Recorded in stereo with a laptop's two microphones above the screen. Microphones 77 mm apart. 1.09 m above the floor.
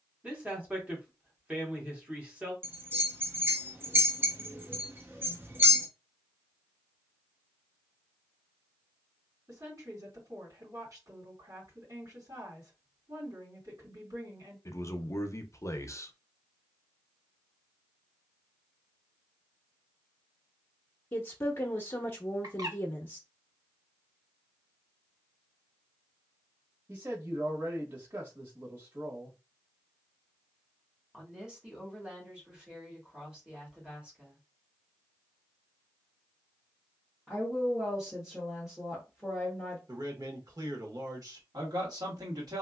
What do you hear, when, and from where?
0.2 s a man speaking: 20° right (ahead or behind), 1.3 m
2.6 s a bell: 30° right (ahead or behind), 0.5 m
9.5 s a woman speaking: 65° right (ahead or behind), 2.5 m
14.7 s a man speaking: 40° left (ahead or behind), 0.6 m
21.1 s a woman speaking: 30° left (ahead or behind), 0.8 m
22.4 s a bird: 55° right (ahead or behind), 0.8 m
26.9 s a man speaking: 45° right (ahead or behind), 1.4 m
31.1 s a woman speaking: 15° right (ahead or behind), 1.6 m
37.3 s a woman speaking: 10° right (ahead or behind), 1.1 m
39.9 s a man speaking: 55° right (ahead or behind), 1.3 m
41.5 s a man speaking: 65° right (ahead or behind), 1.9 m